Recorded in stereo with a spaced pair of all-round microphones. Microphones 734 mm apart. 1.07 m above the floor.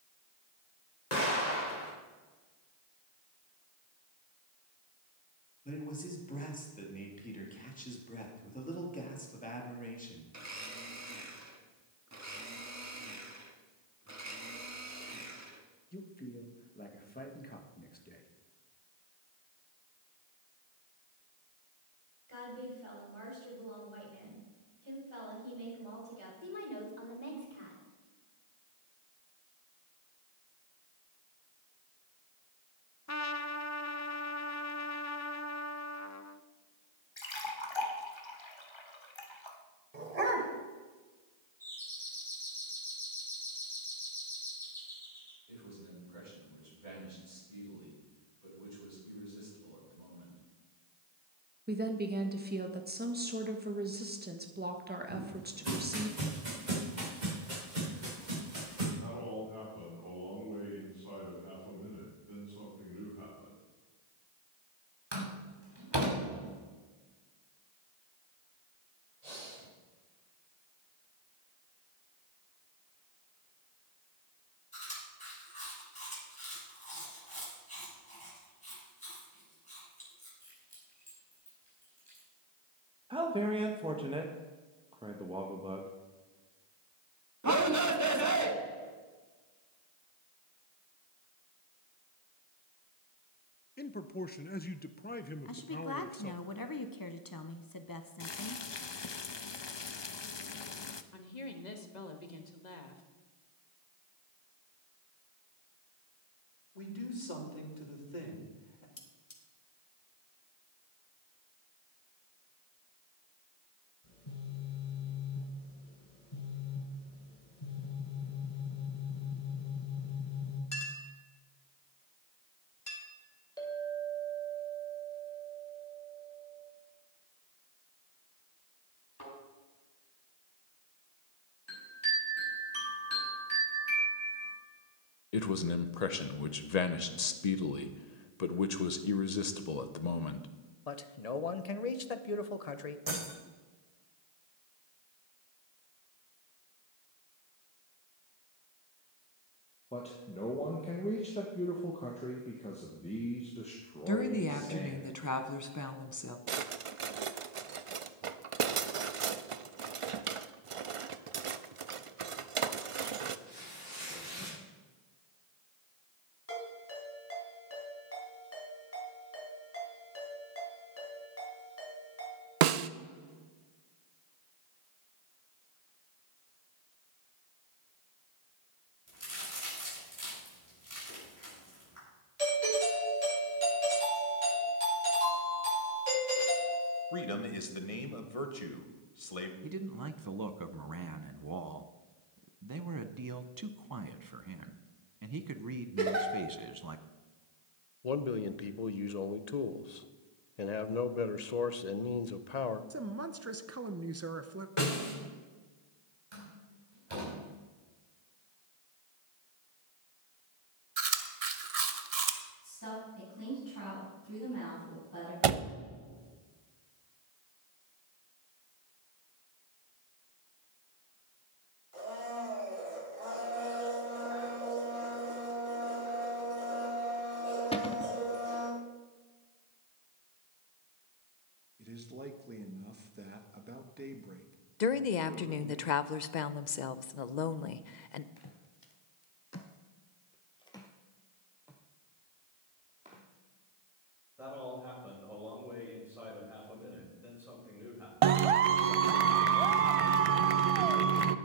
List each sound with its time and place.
1.1 s an explosion: 65° left (ahead or behind), 3 m
5.7 s a man speaking: 10° left (ahead or behind), 2.5 m
10.3 s a blender: 20° right (ahead or behind), 1.4 m
15.9 s a man speaking: 10° left (ahead or behind), 1.6 m
22.3 s a woman speaking: 40° right (ahead or behind), 5 m
26.4 s a woman speaking: 65° left (ahead or behind), 3.5 m
33.1 s a trumpet: 25° left (ahead or behind), 0.5 m
37.2 s a splash: 40° left (ahead or behind), 1.6 m
39.9 s a dog barking: 55° right (ahead or behind), 1.7 m
41.6 s a doorbell: 5° left (ahead or behind), 5 m
45.5 s a man speaking: 80° right, 6.5 m
51.7 s a woman speaking: 15° right (ahead or behind), 1.3 m
55.1 s footsteps: 60° right (ahead or behind), 5 m; by 58.9 s 80° right, 7 m
59.0 s a man speaking: 30° right (ahead or behind), 4 m
65.1 s a door slam: 35° right (ahead or behind), 2.5 m
69.2 s breathing: 70° right (ahead or behind), 6 m
74.7 s chewing: 10° left (ahead or behind), 6.5 m
80.4 s keys jangling: 35° right (ahead or behind), 4.5 m
83.1 s a man speaking: 5° right (ahead or behind), 0.9 m
87.4 s a shout: 25° right (ahead or behind), 1.1 m
93.8 s a man speaking: 15° left (ahead or behind), 0.5 m
95.5 s a woman speaking: 30° left (ahead or behind), 0.7 m
98.2 s boiling: 40° left (ahead or behind), 0.6 m
101.1 s a woman speaking: 70° left (ahead or behind), 1.4 m
106.8 s a man speaking: 75° left (ahead or behind), 2.5 m
109.0 s cutlery clinking: 50° left (ahead or behind), 1.8 m
114.0 s a phone buzzing: 50° left (ahead or behind), 4.5 m
120.7 s a clink: 45° left (ahead or behind), 3 m
123.6 s a clink: 5° left (ahead or behind), 2.5 m
129.2 s a thud: 30° left (ahead or behind), 5.5 m
131.7 s a chime: 20° left (ahead or behind), 6.5 m
135.3 s a man speaking: 60° left (ahead or behind), 0.8 m
140.9 s a man speaking: 60° left (ahead or behind), 0.8 m
143.1 s breaking glass: 50° right (ahead or behind), 5.5 m
149.9 s a man speaking: 10° left (ahead or behind), 1.2 m
154.1 s a woman speaking: 25° left (ahead or behind), 0.8 m
156.5 s a drawer: 50° right (ahead or behind), 0.6 m
163.5 s tearing paper: 10° right (ahead or behind), 5.5 m
166.5 s a ringtone: 20° left (ahead or behind), 3.5 m
172.6 s a snare drum: 65° right (ahead or behind), 0.6 m
179.1 s a crack: 25° right (ahead or behind), 6.5 m
182.4 s a doorbell: 55° right (ahead or behind), 6.5 m
187.1 s a man speaking: 50° left (ahead or behind), 1.2 m
189.6 s a man speaking: 30° right (ahead or behind), 0.6 m
196.0 s a giggle: 70° right (ahead or behind), 1.7 m
198.0 s a man speaking: 60° left (ahead or behind), 0.8 m
202.9 s a man speaking: 20° right (ahead or behind), 0.7 m
204.8 s a snare drum: 45° left (ahead or behind), 3 m
206.3 s a door slam: 70° right (ahead or behind), 5 m
211.0 s chewing: 55° right (ahead or behind), 1.0 m
212.6 s a woman speaking: 25° right (ahead or behind), 6 m
215.4 s a door slam: 50° right (ahead or behind), 0.7 m
221.9 s a blender: 85° right, 4.5 m
227.7 s a cupboard door: 10° left (ahead or behind), 0.5 m
231.8 s a man speaking: 15° right (ahead or behind), 1.0 m
234.8 s a woman speaking: 75° left (ahead or behind), 0.7 m
238.4 s footsteps: 30° left (ahead or behind), 1.3 m; by 243.3 s 10° right (ahead or behind), 2.5 m
244.4 s a man speaking: 5° right (ahead or behind), 6 m
248.2 s a clap: 50° right (ahead or behind), 0.6 m